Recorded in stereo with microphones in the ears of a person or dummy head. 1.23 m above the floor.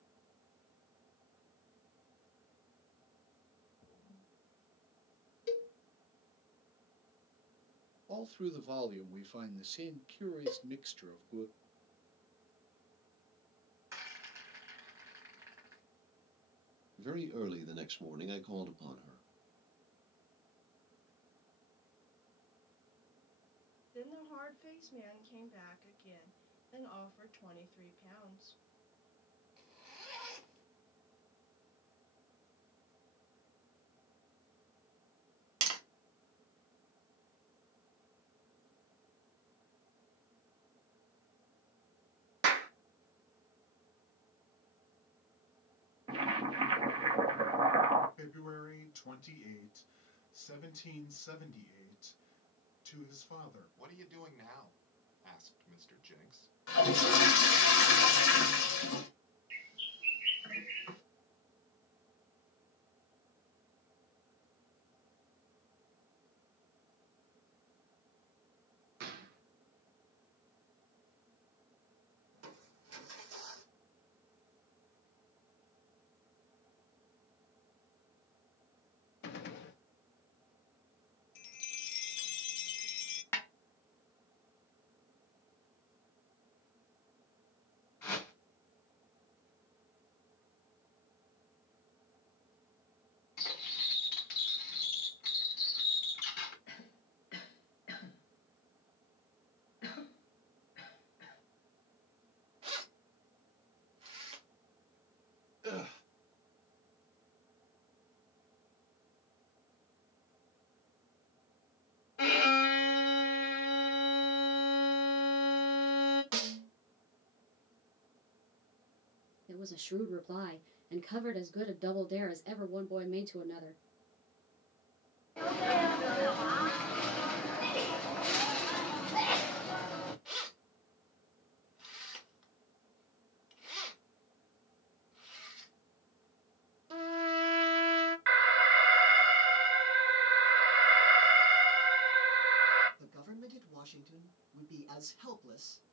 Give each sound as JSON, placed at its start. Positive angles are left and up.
{"t": 3.8, "sound": "a splash", "side_deg": 40, "distance_m": 0.5}
{"t": 5.5, "sound": "a cowbell", "side_deg": 60, "distance_m": 0.8}
{"t": 8.1, "sound": "a man speaking", "side_deg": -30, "distance_m": 0.6}
{"t": 10.5, "sound": "a cowbell", "side_deg": -10, "distance_m": 0.7}
{"t": 13.9, "sound": "a rattle", "side_deg": -10, "distance_m": 1.1}
{"t": 17.0, "sound": "a man speaking", "side_deg": -25, "distance_m": 0.7}
{"t": 23.9, "sound": "a woman speaking", "side_deg": 10, "distance_m": 1.1}
{"t": 29.6, "sound": "a zipper", "side_deg": 0, "distance_m": 1.3}
{"t": 35.6, "sound": "tapping", "side_deg": -80, "distance_m": 0.7}
{"t": 42.4, "sound": "a clap", "side_deg": -60, "distance_m": 0.5}
{"t": 46.1, "sound": "boiling", "side_deg": -25, "distance_m": 0.8}
{"t": 48.2, "sound": "a man speaking", "side_deg": 70, "distance_m": 1.6}
{"t": 53.8, "sound": "a man speaking", "side_deg": -5, "distance_m": 1.4}
{"t": 56.7, "sound": "a toilet flushing", "side_deg": 80, "distance_m": 1.1}
{"t": 59.5, "sound": "a bird", "side_deg": -10, "distance_m": 1.5}
{"t": 69.0, "sound": "a gunshot", "side_deg": -60, "distance_m": 0.5}
{"t": 72.3, "sound": "crushing", "side_deg": -85, "distance_m": 1.1}
{"t": 79.2, "sound": "a gunshot", "side_deg": 65, "distance_m": 0.5}
{"t": 81.3, "sound": "a chime", "side_deg": 65, "distance_m": 0.5}
{"t": 83.3, "sound": "a snare drum", "side_deg": 10, "distance_m": 0.6}
{"t": 88.0, "sound": "a whoosh", "side_deg": 10, "distance_m": 1.8}
{"t": 93.4, "sound": "cutlery clinking", "side_deg": 50, "distance_m": 1.4}
{"t": 96.7, "sound": "a cough", "side_deg": 60, "distance_m": 1.1}
{"t": 102.6, "sound": "keys jangling", "side_deg": -30, "distance_m": 0.6}
{"t": 105.6, "sound": "a gasp", "side_deg": -25, "distance_m": 0.8}
{"t": 112.2, "sound": "a violin", "side_deg": 60, "distance_m": 1.2}
{"t": 116.3, "sound": "a snare drum", "side_deg": -75, "distance_m": 0.7}
{"t": 119.5, "sound": "a woman speaking", "side_deg": -45, "distance_m": 0.6}
{"t": 125.4, "sound": "a sneeze", "side_deg": 0, "distance_m": 0.7}
{"t": 130.2, "sound": "keys jangling", "side_deg": 0, "distance_m": 1.1}
{"t": 136.9, "sound": "a trumpet", "side_deg": -30, "distance_m": 0.6}
{"t": 138.3, "sound": "an alarm", "side_deg": -55, "distance_m": 0.6}
{"t": 143.0, "sound": "a man speaking", "side_deg": -80, "distance_m": 1.5}